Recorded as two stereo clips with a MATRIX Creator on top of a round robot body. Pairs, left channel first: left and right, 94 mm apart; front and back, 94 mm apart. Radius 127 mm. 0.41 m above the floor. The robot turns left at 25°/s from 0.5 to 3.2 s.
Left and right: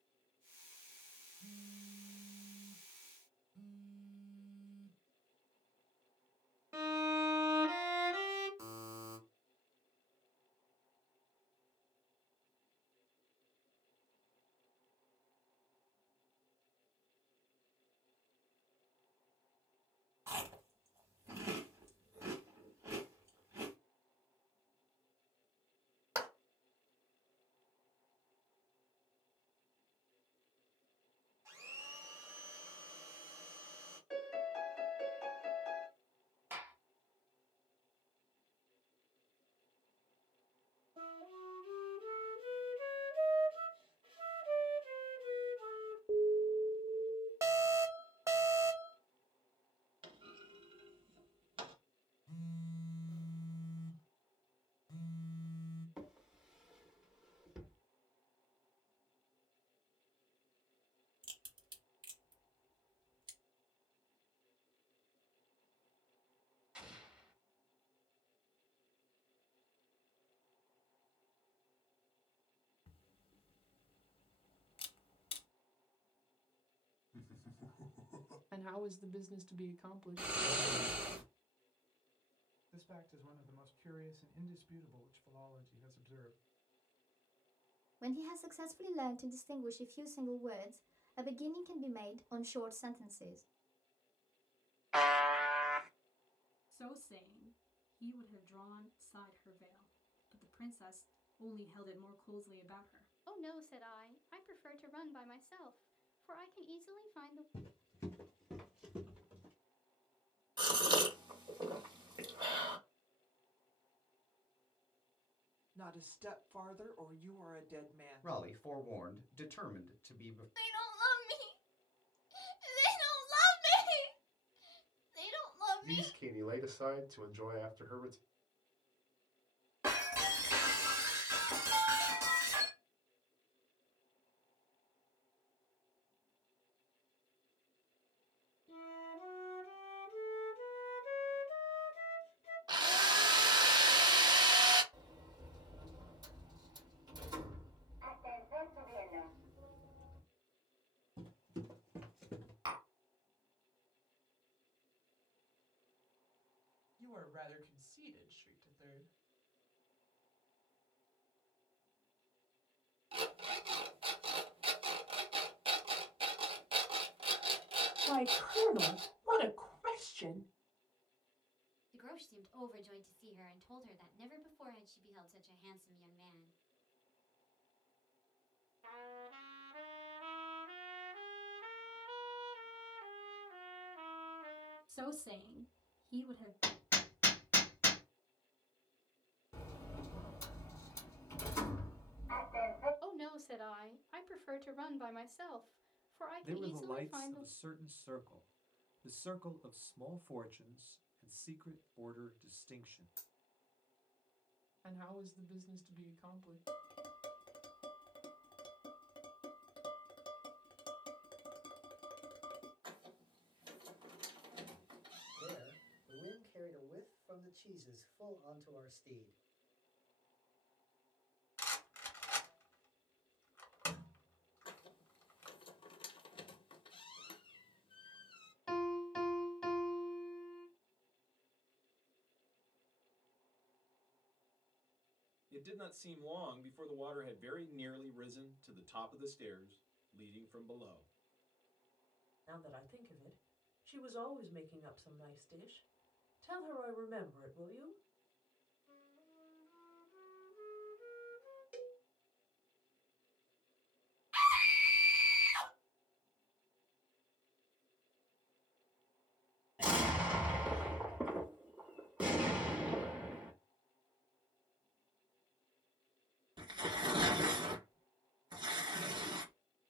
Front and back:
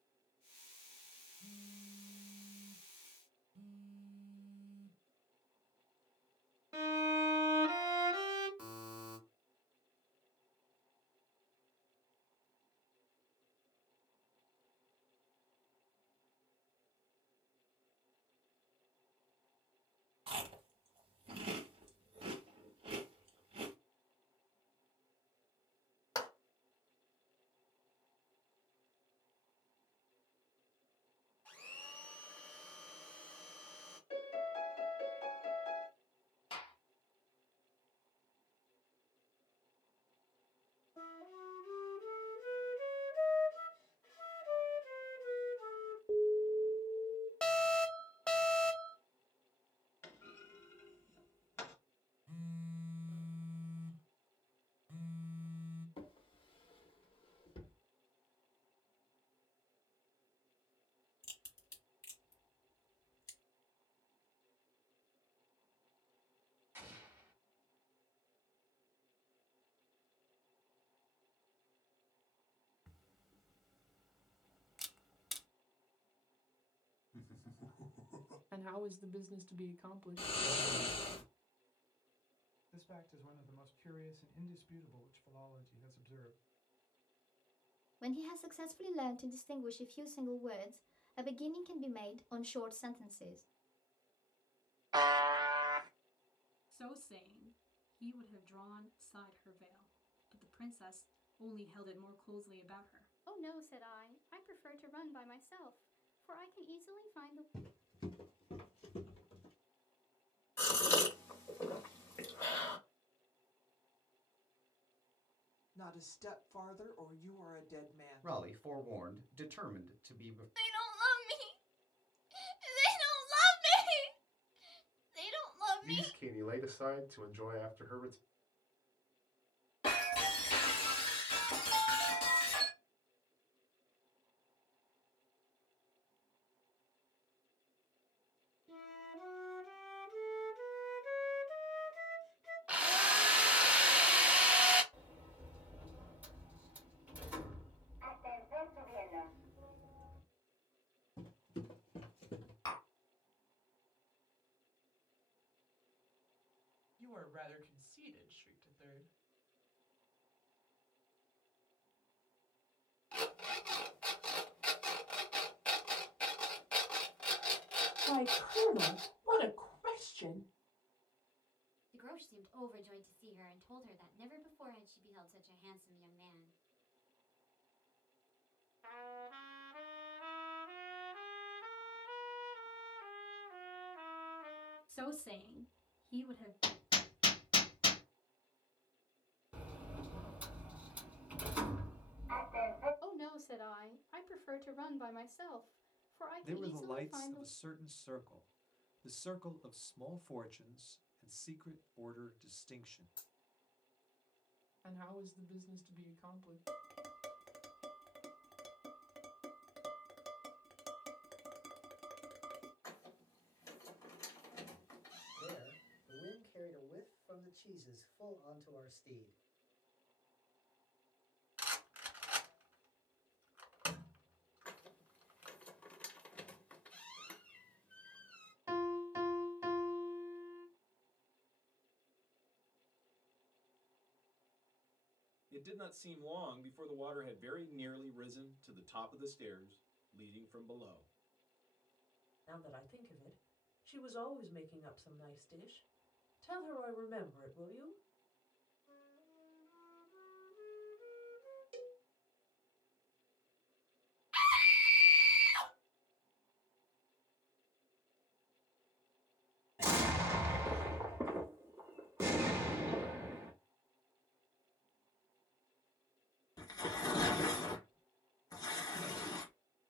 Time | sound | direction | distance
1.4 | a phone buzzing | 135° right | 0.5 m
6.7 | a violin | 140° right | 0.9 m
8.6 | a buzzer | 115° right | 1.2 m
20.3 | chewing | 150° right | 0.5 m
26.1 | a clap | 40° right | 1.5 m
31.4 | a blender | 60° right | 1.3 m
34.1 | a piano | 5° left | 0.8 m
36.5 | a gunshot | 25° right | 0.8 m
41.0 | a flute | 65° right | 0.7 m
46.1 | an alarm | 115° right | 0.9 m
47.4 | an alarm | 70° right | 0.6 m
50.0 | a clunk | 65° right | 0.8 m
52.3 | a phone buzzing | 115° left | 0.7 m
56.0 | a drawer | 10° right | 0.9 m
61.2 | a crack | 55° right | 1.0 m
66.8 | an explosion | 155° right | 1.3 m
72.9 | a camera shutter | 90° left | 0.6 m
77.1 | laughter | 45° left | 1.3 m
78.5 | a woman speaking | 150° right | 0.8 m
80.2 | snoring | 15° right | 0.8 m
82.7 | a man speaking | 45° right | 1.9 m
88.0 | a woman speaking | 70° right | 0.9 m
94.9 | a buzzer | 170° right | 0.5 m
96.7 | a woman speaking | 75° left | 1.3 m
103.3 | a woman speaking | 25° left | 0.8 m
107.5 | footsteps | 85° left | 0.5 m
110.6 | a gasp | 60° right | 1.1 m
115.8 | a woman speaking | 30° right | 1.4 m
118.2 | a man speaking | 130° left | 1.2 m
120.6 | crying | 95° left | 0.8 m
125.8 | a man speaking | 120° right | 1.2 m
129.8 | breaking glass | 30° right | 1.0 m
131.7 | a doorbell | 75° right | 2 m
138.7 | a flute | 90° left | 0.6 m
142.7 | a drill | 110° right | 0.7 m
144.9 | a sliding door | 115° right | 1.1 m
151.2 | footsteps | 55° right | 1.2 m
152.7 | tapping | 50° right | 1.2 m
157.0 | a woman speaking | 115° right | 1.5 m
163.1 | an alarm clock | 75° right | 0.8 m
168.1 | a woman speaking | 5° right | 1.2 m
171.9 | a woman speaking | straight behind | 1.4 m
178.8 | a trumpet | 105° right | 0.6 m
184.9 | a woman speaking | 70° right | 1.4 m
186.6 | hammering | 25° left | 1.0 m
189.5 | a sliding door | 120° left | 1.2 m
193.0 | a woman speaking | straight ahead | 1.2 m
196.4 | a man speaking | 75° right | 0.7 m
203.2 | a dropped coin | 30° left | 1.0 m
204.8 | a woman speaking | 145° right | 1.4 m
206.7 | dishes clattering | 90° left | 0.7 m
212.8 | a squeak | 55° right | 1.1 m
215.4 | a man speaking | 45° right | 1.5 m
221.6 | a rattle | 130° left | 1.4 m
224.7 | a squeak | 75° left | 0.5 m
228.7 | a piano | 165° left | 1.2 m
235.5 | a man speaking | 140° right | 1.0 m
242.5 | a woman speaking | 45° right | 1.7 m
248.9 | a flute | 30° left | 1.7 m
251.7 | a cowbell | 160° right | 0.7 m
254.3 | a scream | 130° right | 1.4 m
259.8 | an explosion | 145° right | 1.4 m
266.6 | tearing paper | 55° right | 0.6 m